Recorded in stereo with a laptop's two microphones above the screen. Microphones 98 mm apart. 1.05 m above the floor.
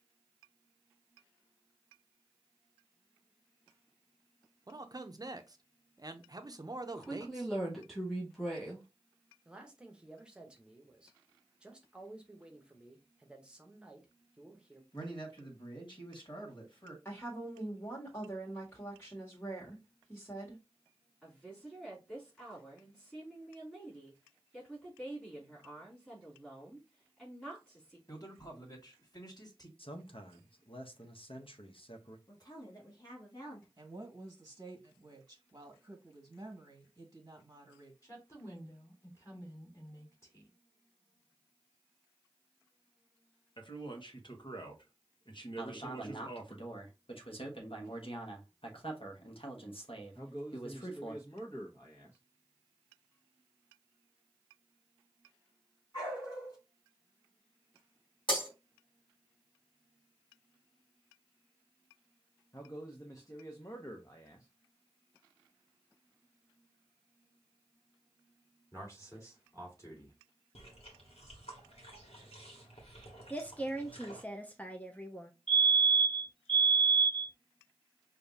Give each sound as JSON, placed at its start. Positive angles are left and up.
{"t": 4.7, "sound": "a man speaking", "side_deg": -40, "distance_m": 0.5}
{"t": 6.9, "sound": "a woman speaking", "side_deg": 0, "distance_m": 1.6}
{"t": 9.4, "sound": "a man speaking", "side_deg": -10, "distance_m": 0.8}
{"t": 14.9, "sound": "a man speaking", "side_deg": 50, "distance_m": 1.6}
{"t": 17.1, "sound": "a woman speaking", "side_deg": 20, "distance_m": 1.6}
{"t": 21.2, "sound": "a woman speaking", "side_deg": 10, "distance_m": 3.0}
{"t": 28.1, "sound": "a man speaking", "side_deg": 40, "distance_m": 1.8}
{"t": 29.8, "sound": "a man speaking", "side_deg": 65, "distance_m": 0.7}
{"t": 32.3, "sound": "a woman speaking", "side_deg": 40, "distance_m": 1.6}
{"t": 33.8, "sound": "a woman speaking", "side_deg": -35, "distance_m": 1.5}
{"t": 38.0, "sound": "a woman speaking", "side_deg": 35, "distance_m": 3.0}
{"t": 43.6, "sound": "a man speaking", "side_deg": 50, "distance_m": 1.1}
{"t": 45.6, "sound": "a man speaking", "side_deg": 65, "distance_m": 1.2}
{"t": 50.1, "sound": "a man speaking", "side_deg": 30, "distance_m": 1.1}
{"t": 55.9, "sound": "a dog barking", "side_deg": 40, "distance_m": 3.0}
{"t": 58.3, "sound": "breaking glass", "side_deg": 50, "distance_m": 2.0}
{"t": 62.5, "sound": "a man speaking", "side_deg": 35, "distance_m": 0.5}
{"t": 68.7, "sound": "a man speaking", "side_deg": 35, "distance_m": 3.0}
{"t": 70.5, "sound": "chewing", "side_deg": 80, "distance_m": 1.4}
{"t": 73.3, "sound": "a woman speaking", "side_deg": 15, "distance_m": 0.6}
{"t": 75.5, "sound": "a fire alarm", "side_deg": 5, "distance_m": 1.8}